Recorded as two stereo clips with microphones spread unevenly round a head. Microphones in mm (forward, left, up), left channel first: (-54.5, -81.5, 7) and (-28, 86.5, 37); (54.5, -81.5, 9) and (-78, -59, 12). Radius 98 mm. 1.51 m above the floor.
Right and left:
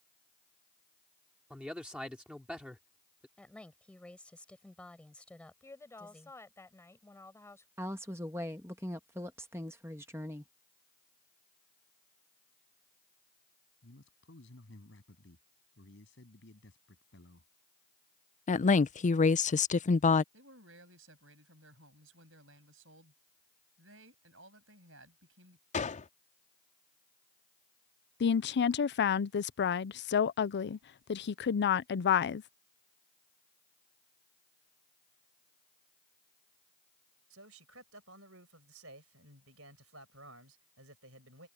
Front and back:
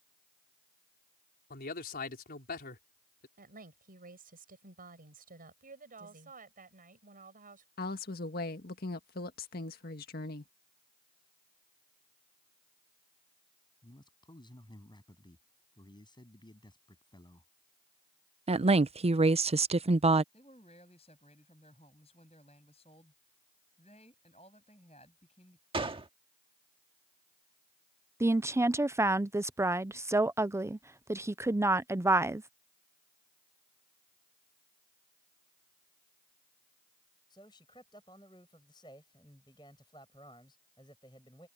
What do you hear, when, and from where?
1.5 s a man speaking: 5° right
3.4 s a woman speaking: 175° left
5.6 s a woman speaking: 175° right
7.8 s a woman speaking: 5° left
13.8 s a man speaking: 65° right
18.5 s a woman speaking: 150° right
20.3 s a man speaking: 55° left
25.7 s a gunshot: 150° right
28.2 s a woman speaking: 120° right
37.3 s a man speaking: 60° left